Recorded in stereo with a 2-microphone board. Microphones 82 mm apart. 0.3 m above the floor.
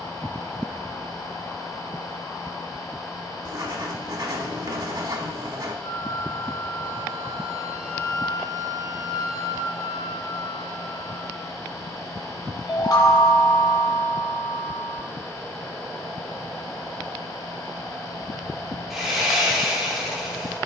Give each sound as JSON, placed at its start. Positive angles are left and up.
{"t": 3.5, "sound": "writing", "side_deg": -60, "distance_m": 1.0}
{"t": 5.8, "sound": "a flute", "side_deg": 45, "distance_m": 0.7}
{"t": 12.7, "sound": "a chime", "side_deg": 50, "distance_m": 2.0}
{"t": 18.9, "sound": "sawing", "side_deg": -5, "distance_m": 3.0}